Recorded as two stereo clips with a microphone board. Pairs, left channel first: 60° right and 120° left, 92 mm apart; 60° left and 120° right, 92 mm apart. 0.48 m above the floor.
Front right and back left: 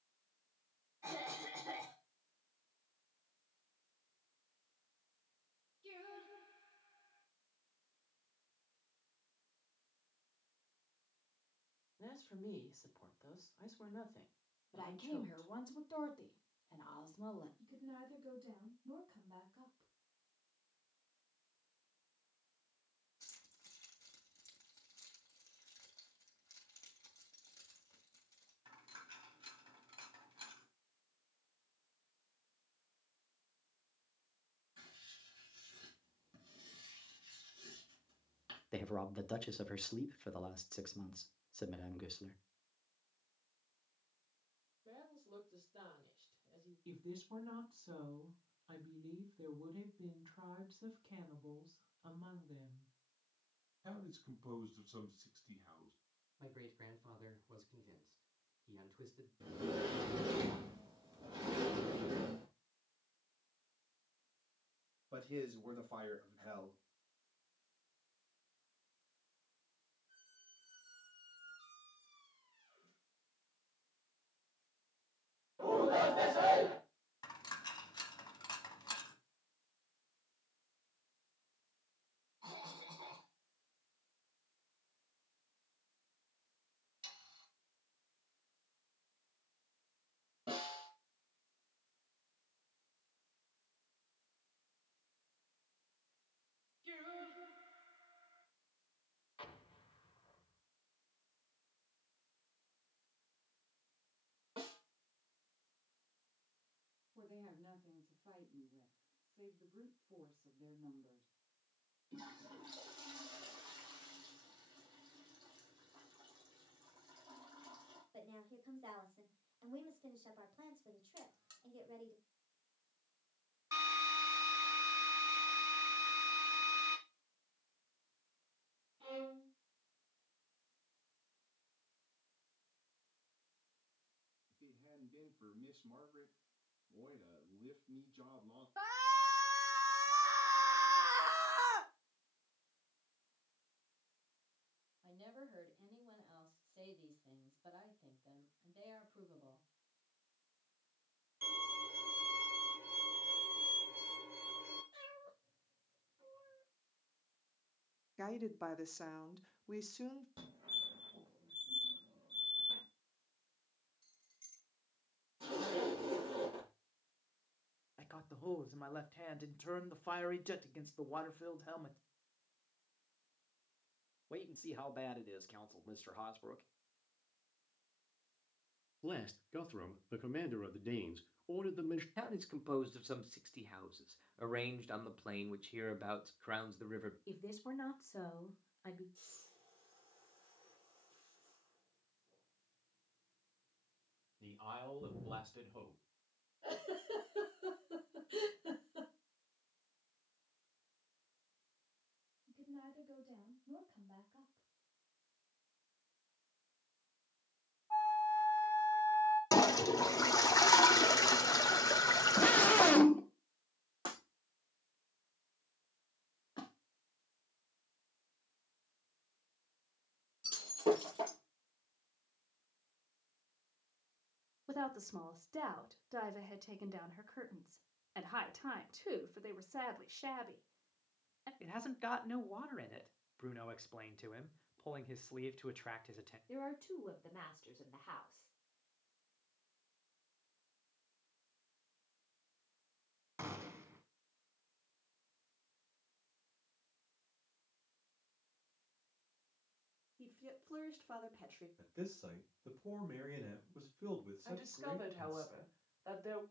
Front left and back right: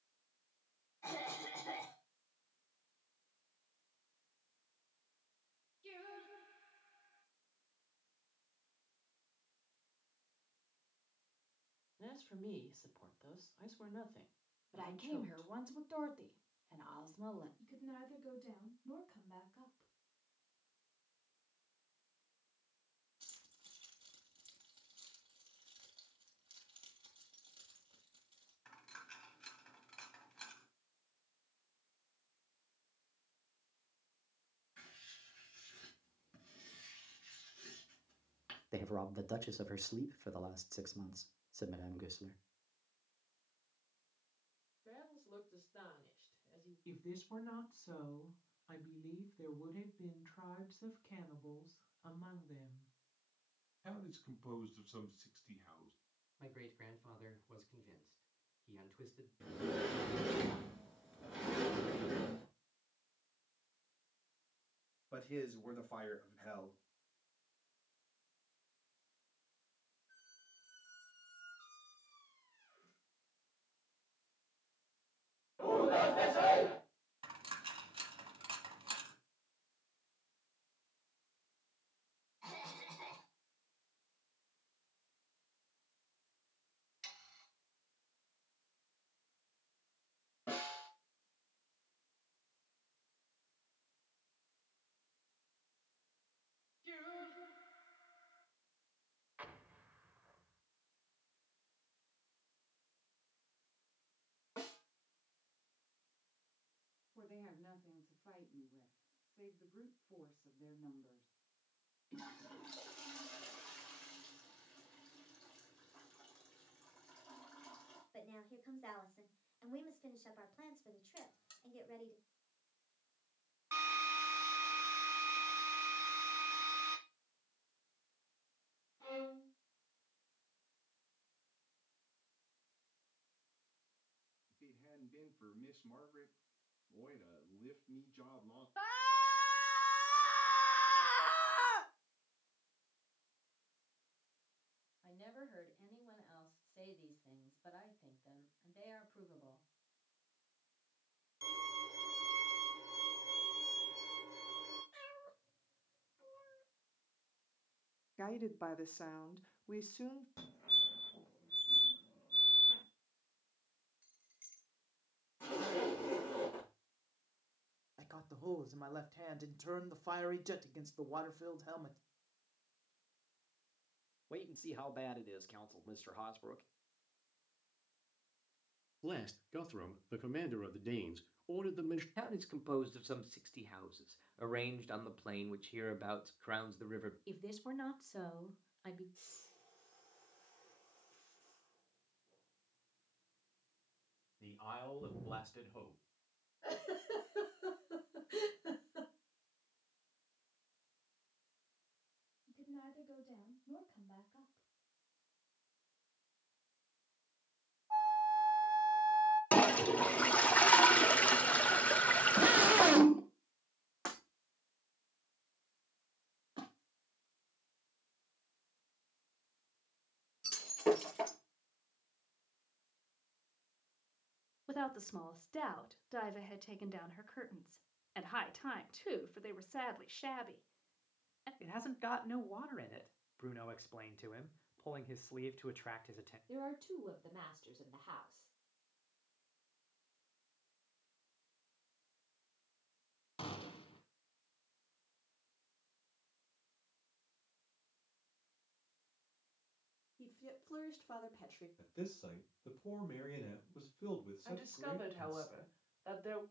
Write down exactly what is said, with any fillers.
As for me, support those. I swear nothing. But I came here once with Dorothy, and Ozma left. You could neither go down nor come back up. They have robbed the Duchess of her sleep for the last six months, said Madame Goesler. Travis looked astonished as he... If this were not so, I believe there would have been tribes of cannibals among them. Town is composed of some sixty houses. My great-grandfather was convinced. He untwisted... But his were the fire of hell. For they have nothing to fight me with, save the brute force of their numbers. But now here comes Allison, and we must finish up our plans for the trip and get ready to... If it hadn't been for Miss Margaret, boy, to lift me job long. Ah! I never heard anyone else say these things, but I think them, and they are provable. Guided by the sound, we soon... I caught the hose in my left hand and turned the fiery jet against the water-filled helmet. Wait and see how bad it is, counseled Mister Hosbrook. Last, Guthrum, the commander of the Danes, ordered the mission. The town is composed of some sixty houses, arranged on the plain which hereabouts crowns the river. If this were not so, I'd be... The Isle of Blasted Hope. You could neither go down nor come back up. Without the smallest doubt, Diva had taken down her curtains. And high time, too, for they were sadly shabby. It hasn't got no water in it, Bruno explained to him, pulling his sleeve to attract his attention. There are two of the masters in the house. He flourished Father Petrie. At this sight, the poor marionette was filled with such I discovered, however, that there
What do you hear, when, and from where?
1.0 s a cough: 90° left, 1.5 m
5.8 s singing: 140° left, 5 m
12.0 s a woman speaking: 15° right, 2 m
14.7 s a woman speaking: 45° right, 1.6 m
17.6 s a woman speaking: 145° left, 3.5 m
23.2 s keys jangling: 110° right, 1.9 m
28.6 s a dropped coin: 145° left, 1.6 m
34.8 s writing: 140° left, 4.5 m
38.7 s a man speaking: 130° right, 0.7 m
44.9 s a woman speaking: 130° left, 5.5 m
46.9 s a woman speaking: 125° left, 4.5 m
53.8 s a man speaking: 155° left, 3.5 m
56.4 s a man speaking: 160° left, 3.5 m
59.4 s a sliding door: 155° left, 3 m
65.1 s a man speaking: 135° left, 3 m
70.1 s a squeak: 120° left, 2.5 m
75.6 s a shout: 130° left, 2.5 m
77.2 s a dropped coin: 100° right, 1.0 m
82.4 s a cough: 150° left, 5 m
87.0 s sawing: 145° left, 6 m
90.5 s a snare drum: 130° left, 5.5 m
96.8 s singing: 100° left, 1.9 m
99.4 s an explosion: 45° right, 0.8 m
104.6 s a snare drum: 120° left, 5.5 m
107.2 s a woman speaking: 130° left, 5 m
112.1 s a toilet flushing: 140° left, 2.5 m
118.1 s a woman speaking: 140° left, 2.5 m
121.2 s a buzzer: 85° left, 1.6 m
123.7 s a drill: 175° left, 2 m
129.0 s a violin: 110° left, 4.5 m
134.5 s a man speaking: 130° left, 5.5 m
138.8 s a shout: 115° left, 0.8 m
145.0 s a woman speaking: 130° left, 2.5 m
151.4 s a violin: 175° right, 2 m
154.9 s a cat meowing: 140° left, 5 m
158.2 s a woman speaking: 25° left, 0.7 m
160.4 s a fire alarm: 115° left, 4.5 m
164.0 s keys jangling: 45° right, 1.4 m
165.4 s a zipper: 125° left, 5 m
168.0 s a man speaking: 120° right, 0.9 m
174.3 s a man speaking: straight ahead, 0.8 m
179.0 s a man speaking: 25° right, 0.7 m
182.2 s a man speaking: 175° right, 0.7 m
187.3 s a woman speaking: 30° right, 1.2 m
189.2 s breathing: 135° left, 3.5 m
194.4 s a man speaking: 120° left, 3 m
196.6 s a giggle: 115° left, 4.5 m
202.5 s a woman speaking: 105° left, 2.5 m
207.9 s a flute: 110° right, 0.8 m
209.5 s a toilet flushing: 15° right, 0.6 m
212.4 s a scream: 90° right, 0.7 m
214.1 s breaking glass: 145° left, 5 m
216.6 s a splash: 95° right, 1.7 m
220.4 s breaking glass: 140° left, 5.5 m
224.7 s a woman speaking: 135° left, 1.0 m
231.6 s a man speaking: 10° left, 0.8 m
236.5 s a woman speaking: 120° right, 1.2 m
243.4 s a gunshot: 60° left, 0.8 m
250.2 s a woman speaking: 70° left, 1.4 m
251.8 s a man speaking: 85° left, 1.9 m
254.4 s a woman speaking: 175° left, 2.5 m